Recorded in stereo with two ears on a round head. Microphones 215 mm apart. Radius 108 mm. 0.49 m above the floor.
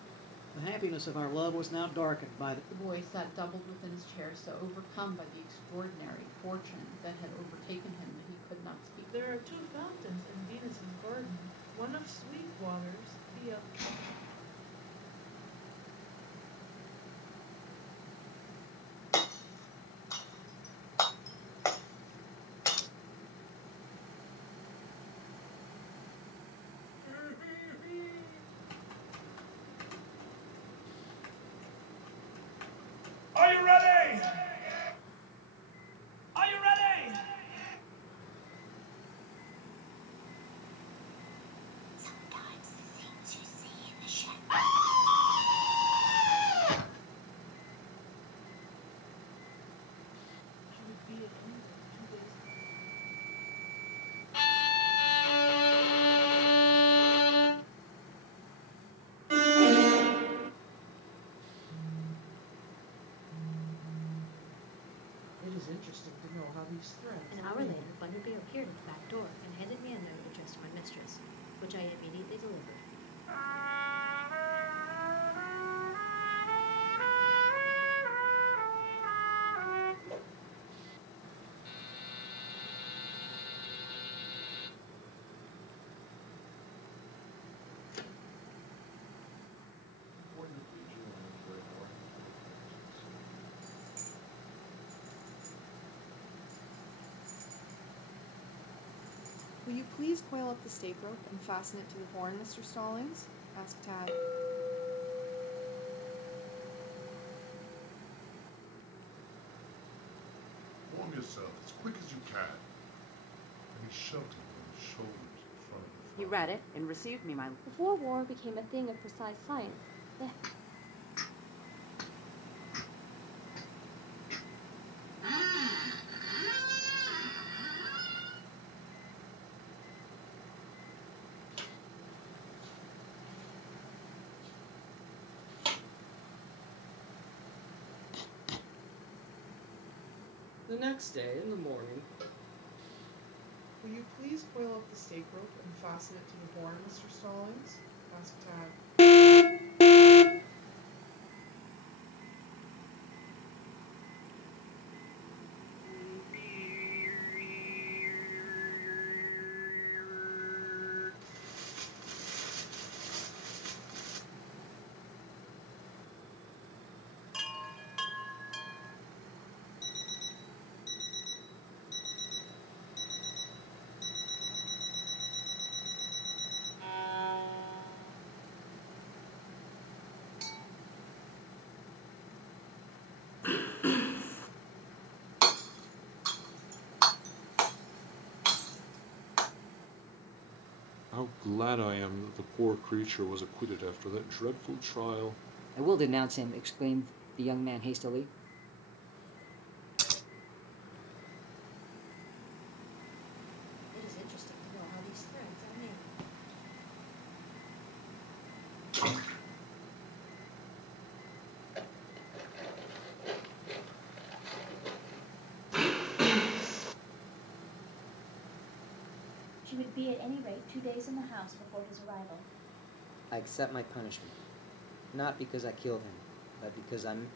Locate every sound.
0.5 s a man speaking: 20° left (ahead or behind), 0.9 m
2.7 s a woman speaking: 20° left (ahead or behind), 2.5 m
9.1 s a woman speaking: 35° right (ahead or behind), 2.5 m
13.7 s a gunshot: 80° left, 5 m
19.1 s hammering: 15° left (ahead or behind), 2 m
22.7 s scissors: 70° left (ahead or behind), 1.3 m
27.0 s laughter: 55° left (ahead or behind), 3.5 m
28.5 s typing on a keyboard: 70° left (ahead or behind), 4.5 m
33.4 s a shout: 35° right (ahead or behind), 4 m
36.4 s a shout: 65° right (ahead or behind), 3.5 m
42.0 s whispering: 20° right (ahead or behind), 0.8 m
44.5 s a scream: 65° left (ahead or behind), 3 m
50.7 s a woman speaking: 70° left (ahead or behind), 4 m
52.4 s a flute: 65° right (ahead or behind), 1.6 m
54.3 s a violin: 65° left (ahead or behind), 0.7 m
59.3 s an alarm: 30° right (ahead or behind), 0.7 m
61.7 s a phone buzzing: 15° right (ahead or behind), 0.9 m
65.4 s a woman speaking: 50° right (ahead or behind), 1.8 m
67.3 s a woman speaking: 55° left (ahead or behind), 1.4 m
73.3 s a trumpet: 50° right (ahead or behind), 1.5 m
80.0 s a whoosh: centre (ahead or behind), 4.5 m
81.7 s a buzzer: 40° left (ahead or behind), 4 m
87.9 s a microwave: 40° left (ahead or behind), 0.6 m
90.2 s a man speaking: 10° right (ahead or behind), 3 m
93.6 s keys jangling: 55° right (ahead or behind), 2.5 m
99.7 s a woman speaking: 20° left (ahead or behind), 0.8 m
104.1 s a clink: 30° left (ahead or behind), 1.9 m
110.9 s a man speaking: 60° right (ahead or behind), 3 m
116.2 s a woman speaking: 10° left (ahead or behind), 0.9 m
117.7 s a woman speaking: 15° right (ahead or behind), 0.9 m
120.4 s footsteps: 60° left (ahead or behind), 1.9 m; by 124.5 s 25° left (ahead or behind), 3 m
125.2 s a squeak: 15° right (ahead or behind), 1.8 m
131.6 s a squeak: 20° right (ahead or behind), 3.5 m
138.1 s writing: 70° left (ahead or behind), 0.9 m
140.7 s a man speaking: 40° right (ahead or behind), 1.2 m
142.2 s a cowbell: 55° right (ahead or behind), 1.8 m
143.8 s a woman speaking: 30° right (ahead or behind), 1.6 m
149.0 s an alarm: 25° left (ahead or behind), 0.6 m
155.8 s singing: 25° left (ahead or behind), 0.7 m
161.2 s tearing paper: 80° right, 4 m
167.3 s a chime: centre (ahead or behind), 1.0 m
169.8 s an alarm clock: 30° left (ahead or behind), 2.5 m
176.8 s a violin: 70° right (ahead or behind), 3 m
180.4 s a bell: 90° right, 5 m
183.4 s throat clearing: 10° left (ahead or behind), 0.9 m
185.4 s hammering: 80° right, 3.5 m
191.1 s a man speaking: 25° right (ahead or behind), 0.8 m
195.8 s a man speaking: 25° right (ahead or behind), 0.8 m
200.0 s scissors: 75° right (ahead or behind), 1.9 m
203.9 s a woman speaking: 35° left (ahead or behind), 2.5 m
206.2 s a splash: 20° right (ahead or behind), 3 m
211.8 s dishes clattering: centre (ahead or behind), 5 m
215.7 s throat clearing: centre (ahead or behind), 0.5 m
219.7 s a woman speaking: 10° right (ahead or behind), 3 m
223.3 s a man speaking: 20° left (ahead or behind), 0.9 m